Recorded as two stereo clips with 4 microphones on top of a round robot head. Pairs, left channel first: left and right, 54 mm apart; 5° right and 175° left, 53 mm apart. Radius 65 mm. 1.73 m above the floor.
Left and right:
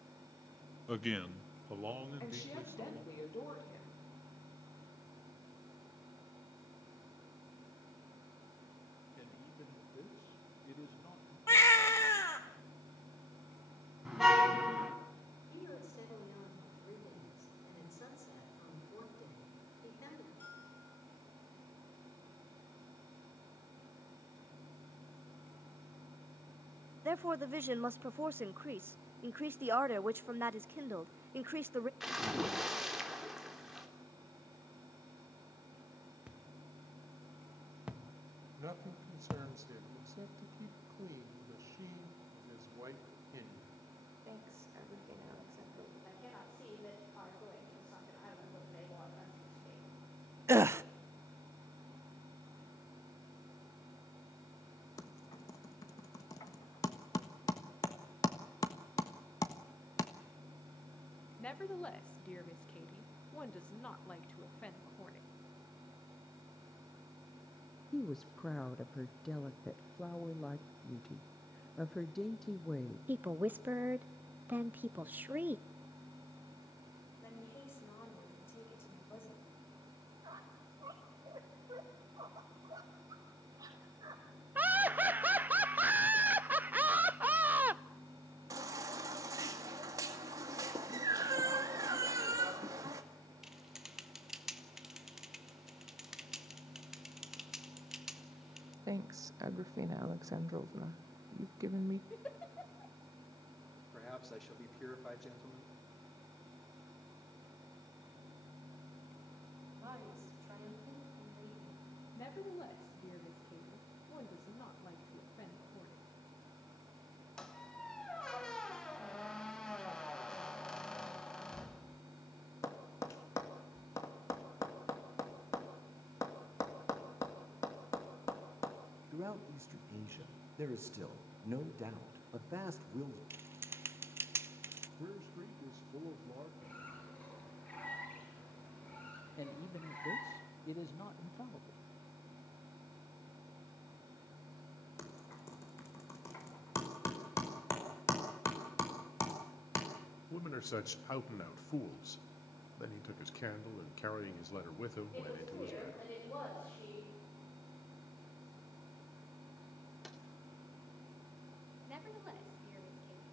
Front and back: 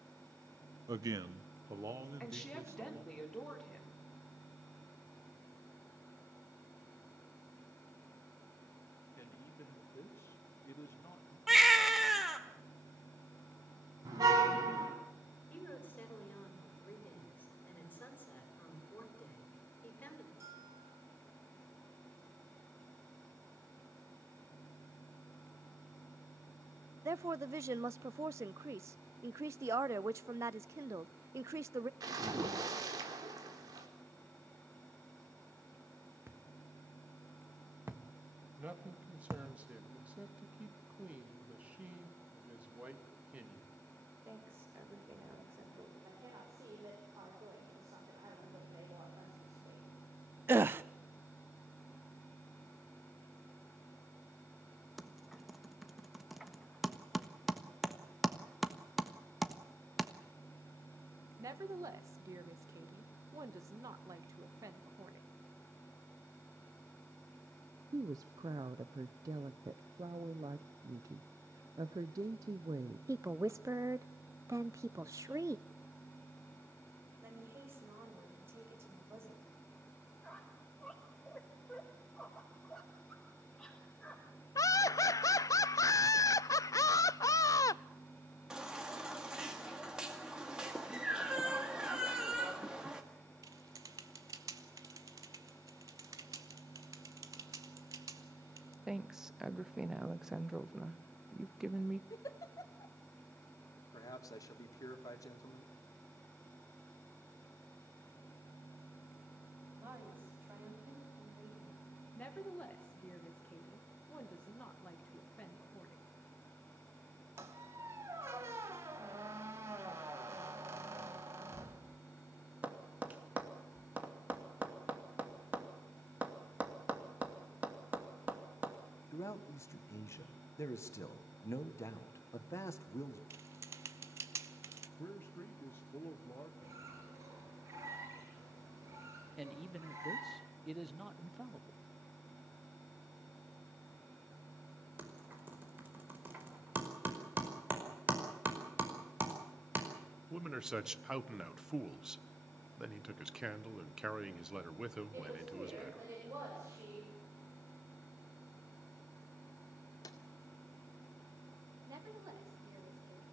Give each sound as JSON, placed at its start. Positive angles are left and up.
{"t": 0.9, "sound": "a man speaking", "azimuth_deg": 170, "distance_m": 0.7}
{"t": 2.2, "sound": "a woman speaking", "azimuth_deg": 75, "distance_m": 5.5}
{"t": 9.2, "sound": "a man speaking", "azimuth_deg": 40, "distance_m": 3.0}
{"t": 11.5, "sound": "a baby crying", "azimuth_deg": 95, "distance_m": 1.5}
{"t": 14.1, "sound": "a car horn", "azimuth_deg": -175, "distance_m": 7.5}
{"t": 15.5, "sound": "a woman speaking", "azimuth_deg": 55, "distance_m": 7.5}
{"t": 20.4, "sound": "a bell", "azimuth_deg": 145, "distance_m": 8.0}
{"t": 27.1, "sound": "a woman speaking", "azimuth_deg": -140, "distance_m": 0.5}
{"t": 32.0, "sound": "a splash", "azimuth_deg": -175, "distance_m": 3.5}
{"t": 36.3, "sound": "a thud", "azimuth_deg": -150, "distance_m": 1.0}
{"t": 38.6, "sound": "a man speaking", "azimuth_deg": -115, "distance_m": 3.0}
{"t": 44.2, "sound": "a woman speaking", "azimuth_deg": -130, "distance_m": 6.0}
{"t": 46.0, "sound": "a woman speaking", "azimuth_deg": 155, "distance_m": 6.5}
{"t": 50.5, "sound": "a gasp", "azimuth_deg": -130, "distance_m": 0.6}
{"t": 55.0, "sound": "typing on a keyboard", "azimuth_deg": 90, "distance_m": 1.3}
{"t": 61.4, "sound": "a woman speaking", "azimuth_deg": 155, "distance_m": 1.8}
{"t": 67.9, "sound": "a woman speaking", "azimuth_deg": 170, "distance_m": 0.8}
{"t": 73.1, "sound": "a woman speaking", "azimuth_deg": -130, "distance_m": 0.5}
{"t": 77.2, "sound": "a woman speaking", "azimuth_deg": 135, "distance_m": 8.0}
{"t": 80.2, "sound": "a squeak", "azimuth_deg": -85, "distance_m": 5.0}
{"t": 84.5, "sound": "laughter", "azimuth_deg": -30, "distance_m": 0.6}
{"t": 88.5, "sound": "a baby crying", "azimuth_deg": -105, "distance_m": 1.9}
{"t": 93.4, "sound": "typing on a keyboard", "azimuth_deg": -170, "distance_m": 0.9}
{"t": 98.9, "sound": "a woman speaking", "azimuth_deg": -100, "distance_m": 0.8}
{"t": 102.1, "sound": "a giggle", "azimuth_deg": 15, "distance_m": 1.5}
{"t": 103.9, "sound": "a man speaking", "azimuth_deg": 0, "distance_m": 3.0}
{"t": 109.8, "sound": "a woman speaking", "azimuth_deg": -125, "distance_m": 6.0}
{"t": 112.2, "sound": "a woman speaking", "azimuth_deg": 65, "distance_m": 2.0}
{"t": 117.4, "sound": "a squeak", "azimuth_deg": 160, "distance_m": 0.9}
{"t": 122.6, "sound": "tapping", "azimuth_deg": 115, "distance_m": 2.5}
{"t": 129.1, "sound": "a man speaking", "azimuth_deg": -45, "distance_m": 1.9}
{"t": 133.3, "sound": "typing on a keyboard", "azimuth_deg": -130, "distance_m": 0.6}
{"t": 135.0, "sound": "a man speaking", "azimuth_deg": -60, "distance_m": 1.3}
{"t": 136.6, "sound": "a squeak", "azimuth_deg": 150, "distance_m": 7.0}
{"t": 139.4, "sound": "a man speaking", "azimuth_deg": 90, "distance_m": 0.6}
{"t": 145.0, "sound": "typing on a keyboard", "azimuth_deg": 125, "distance_m": 5.0}
{"t": 150.3, "sound": "a man speaking", "azimuth_deg": 100, "distance_m": 1.5}
{"t": 155.1, "sound": "a woman speaking", "azimuth_deg": 135, "distance_m": 9.5}
{"t": 160.0, "sound": "a drawer", "azimuth_deg": 0, "distance_m": 2.0}
{"t": 161.9, "sound": "a woman speaking", "azimuth_deg": -160, "distance_m": 5.0}